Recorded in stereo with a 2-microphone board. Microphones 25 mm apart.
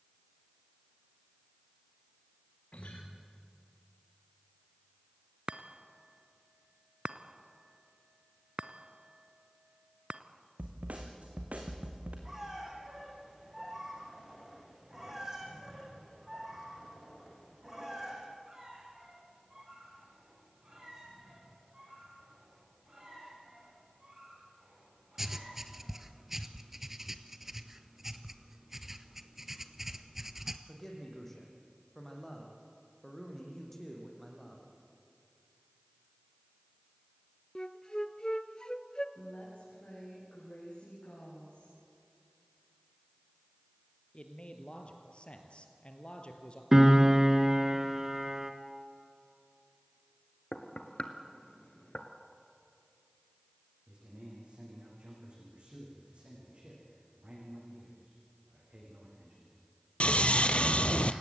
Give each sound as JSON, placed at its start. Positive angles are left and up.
{"t": 2.7, "sound": "a guitar", "side_deg": 80, "distance_m": 4.0}
{"t": 5.5, "sound": "a chime", "side_deg": -50, "distance_m": 0.7}
{"t": 10.6, "sound": "a snare drum", "side_deg": -85, "distance_m": 3.0}
{"t": 12.2, "sound": "a squeak", "side_deg": -15, "distance_m": 4.5}
{"t": 18.4, "sound": "a squeak", "side_deg": -30, "distance_m": 10.0}
{"t": 25.2, "sound": "writing", "side_deg": -15, "distance_m": 1.0}
{"t": 30.7, "sound": "a man speaking", "side_deg": 10, "distance_m": 4.5}
{"t": 37.5, "sound": "a flute", "side_deg": 35, "distance_m": 0.8}
{"t": 39.1, "sound": "a woman speaking", "side_deg": 55, "distance_m": 9.0}
{"t": 44.1, "sound": "a man speaking", "side_deg": 50, "distance_m": 2.5}
{"t": 46.7, "sound": "a piano", "side_deg": -20, "distance_m": 1.8}
{"t": 50.5, "sound": "knocking", "side_deg": 50, "distance_m": 1.5}
{"t": 53.9, "sound": "a man speaking", "side_deg": -50, "distance_m": 8.5}
{"t": 60.0, "sound": "sawing", "side_deg": 60, "distance_m": 1.0}